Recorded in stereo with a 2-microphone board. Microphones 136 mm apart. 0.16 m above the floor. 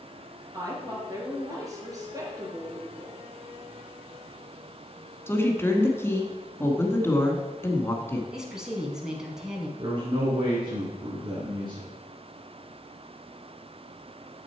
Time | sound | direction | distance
0.5 | a woman speaking | 25° right (ahead or behind) | 2.5 m
5.3 | a woman speaking | 20° left (ahead or behind) | 1.2 m
8.3 | a woman speaking | 5° right (ahead or behind) | 1.4 m
9.8 | a man speaking | 40° right (ahead or behind) | 1.8 m